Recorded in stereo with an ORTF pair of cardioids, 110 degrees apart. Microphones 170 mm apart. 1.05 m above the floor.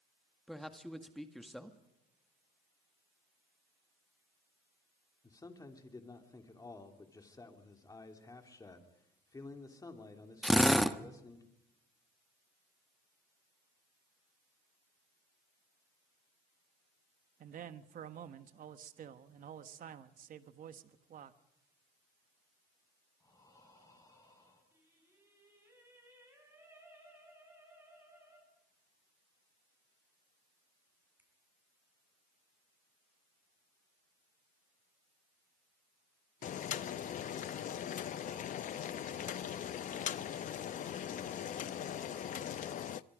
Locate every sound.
0.5 s a man speaking: straight ahead, 1.9 m
5.2 s a man speaking: 20° left, 3 m
10.4 s a drill: straight ahead, 1.2 m
17.4 s a man speaking: 50° right, 1.4 m
23.2 s breathing: 20° left, 6.5 m
24.7 s singing: 10° right, 9.5 m
31.2 s a finger snap: 10° right, 7.5 m
36.4 s boiling: 45° left, 0.8 m